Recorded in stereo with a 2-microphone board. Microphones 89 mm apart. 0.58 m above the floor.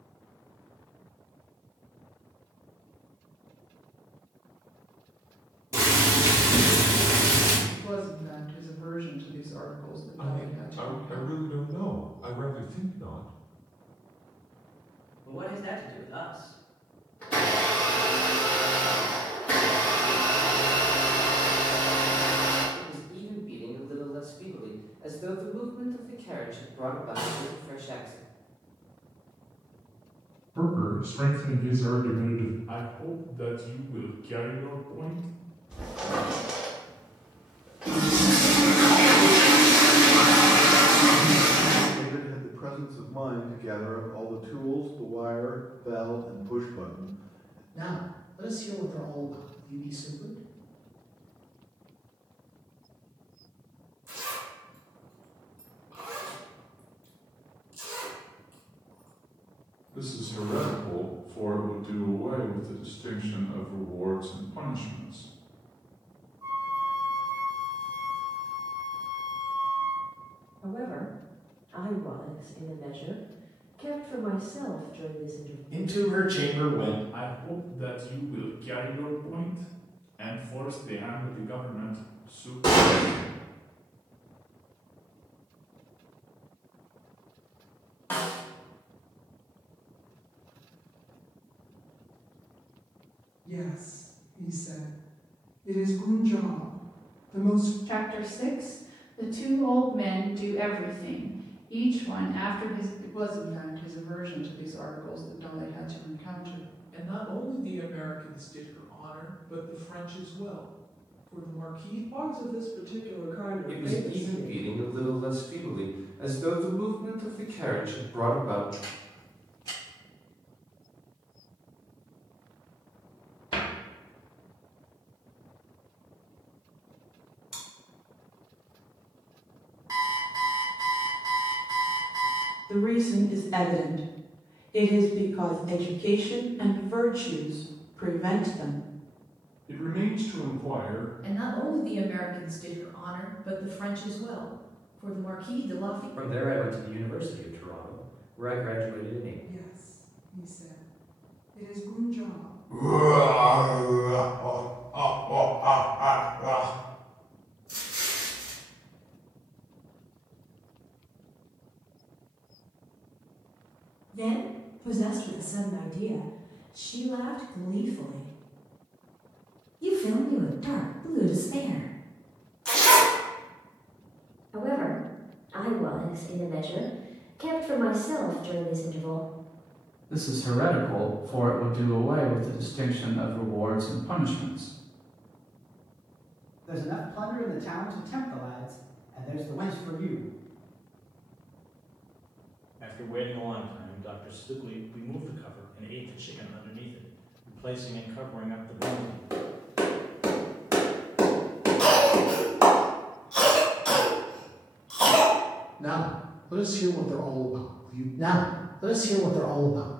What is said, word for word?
Wasn't that his aversion to these articles that I, I, I really don't know. I rather think not. Well, what has that to do with us? It was even beating a little less feebly, as though the movement of the carriage had brought about a fresh accent. Berger, strengthening his argumentative, I hope that you will carry your point. David had the presence of mind to gather up all the tools, the wire, valve, and push button. Now, let us hear what they're all about. Will you be so good? This is heretical, for it would do away with the distinction of rewards and punishments. However, I was, in a measure, kept for myself during this interview. Into her chamber went, I hope that you will carry your point and force the hand of the government to... Yes, he said. It is good job. The most... Chapter six. The two old men do everything, each one after his... It was, in fact, his aversion to these articles that Dolly had to encounter. And not only the Americans did her honor, but the French as well. For the Marquis, parts of this particular kind of... It was even beating a little less feebly, as though the movement of the carriage had brought about... The reason is evident. It is because education and virtues prevent them. It remains to inquire... And not only the Americans did her honor, but the French as well. For the Marquis de Lafayette... From there I went to the University of Toronto, where I graduated in eight. Yes, he said. It is good job. Then, possessed with a sudden idea, she laughed gleefully. You fill me with dark blue despair. However, I was, in a measure, kept for myself during this interval. This is heretical, for it would do away with the distinction of rewards and punishments. There's enough plunder in the town to tempt the lads, and there's the wench for you. After waiting a long time, Doctor Stookley removed the cover and ate the chicken underneath it, replacing and covering up the bone. Now, let us hear what they're all about. Will you? Now, let us hear what they're all about.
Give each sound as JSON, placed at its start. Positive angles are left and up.
{"t": 5.7, "sound": "boiling", "side_deg": -35, "distance_m": 0.7}
{"t": 7.7, "sound": "a woman speaking", "side_deg": 20, "distance_m": 0.8}
{"t": 10.2, "sound": "a man speaking", "side_deg": 55, "distance_m": 1.9}
{"t": 15.2, "sound": "a man speaking", "side_deg": 45, "distance_m": 1.1}
{"t": 17.2, "sound": "a blender", "side_deg": 15, "distance_m": 1.0}
{"t": 22.8, "sound": "a man speaking", "side_deg": -40, "distance_m": 1.7}
{"t": 27.2, "sound": "a snare drum", "side_deg": 55, "distance_m": 1.3}
{"t": 30.6, "sound": "a man speaking", "side_deg": -25, "distance_m": 1.1}
{"t": 32.7, "sound": "a woman speaking", "side_deg": 10, "distance_m": 1.3}
{"t": 35.7, "sound": "a squeak", "side_deg": -5, "distance_m": 0.5}
{"t": 37.9, "sound": "a toilet flushing", "side_deg": 20, "distance_m": 1.8}
{"t": 41.9, "sound": "a man speaking", "side_deg": -35, "distance_m": 1.6}
{"t": 47.7, "sound": "a man speaking", "side_deg": 25, "distance_m": 1.9}
{"t": 54.1, "sound": "a zipper", "side_deg": -25, "distance_m": 0.9}
{"t": 59.9, "sound": "a man speaking", "side_deg": 65, "distance_m": 1.8}
{"t": 66.4, "sound": "a flute", "side_deg": -40, "distance_m": 0.7}
{"t": 70.6, "sound": "a woman speaking", "side_deg": -15, "distance_m": 1.4}
{"t": 75.7, "sound": "a man speaking", "side_deg": -50, "distance_m": 1.1}
{"t": 77.1, "sound": "a woman speaking", "side_deg": 20, "distance_m": 0.9}
{"t": 82.6, "sound": "a gunshot", "side_deg": 60, "distance_m": 1.3}
{"t": 88.1, "sound": "a snare drum", "side_deg": 20, "distance_m": 0.6}
{"t": 93.5, "sound": "a woman speaking", "side_deg": 35, "distance_m": 1.2}
{"t": 97.8, "sound": "a woman speaking", "side_deg": 55, "distance_m": 1.0}
{"t": 103.0, "sound": "a woman speaking", "side_deg": 55, "distance_m": 1.9}
{"t": 106.9, "sound": "a woman speaking", "side_deg": 15, "distance_m": 1.0}
{"t": 112.1, "sound": "a woman speaking", "side_deg": -35, "distance_m": 1.0}
{"t": 113.7, "sound": "a man speaking", "side_deg": -25, "distance_m": 0.8}
{"t": 118.7, "sound": "a camera shutter", "side_deg": 50, "distance_m": 1.4}
{"t": 123.5, "sound": "a cupboard door", "side_deg": 65, "distance_m": 0.5}
{"t": 127.5, "sound": "chewing", "side_deg": -5, "distance_m": 1.0}
{"t": 129.9, "sound": "an alarm clock", "side_deg": -40, "distance_m": 0.6}
{"t": 132.7, "sound": "a woman speaking", "side_deg": 40, "distance_m": 1.4}
{"t": 139.7, "sound": "a man speaking", "side_deg": -30, "distance_m": 1.3}
{"t": 141.2, "sound": "a woman speaking", "side_deg": 10, "distance_m": 0.8}
{"t": 146.2, "sound": "a man speaking", "side_deg": -25, "distance_m": 0.6}
{"t": 149.4, "sound": "a woman speaking", "side_deg": 5, "distance_m": 0.9}
{"t": 152.7, "sound": "laughter", "side_deg": 35, "distance_m": 1.6}
{"t": 157.7, "sound": "an explosion", "side_deg": -55, "distance_m": 1.3}
{"t": 164.1, "sound": "a woman speaking", "side_deg": 55, "distance_m": 1.5}
{"t": 169.8, "sound": "a woman speaking", "side_deg": 50, "distance_m": 1.6}
{"t": 172.7, "sound": "a zipper", "side_deg": 10, "distance_m": 0.8}
{"t": 174.5, "sound": "a woman speaking", "side_deg": -15, "distance_m": 0.9}
{"t": 180.1, "sound": "a man speaking", "side_deg": 30, "distance_m": 1.5}
{"t": 186.7, "sound": "a man speaking", "side_deg": 30, "distance_m": 1.5}
{"t": 192.8, "sound": "a man speaking", "side_deg": 30, "distance_m": 1.4}
{"t": 198.8, "sound": "a clap", "side_deg": -35, "distance_m": 1.0}
{"t": 201.8, "sound": "a cough", "side_deg": 10, "distance_m": 0.8}
{"t": 205.8, "sound": "a man speaking", "side_deg": -15, "distance_m": 0.6}
{"t": 208.2, "sound": "a man speaking", "side_deg": 15, "distance_m": 1.2}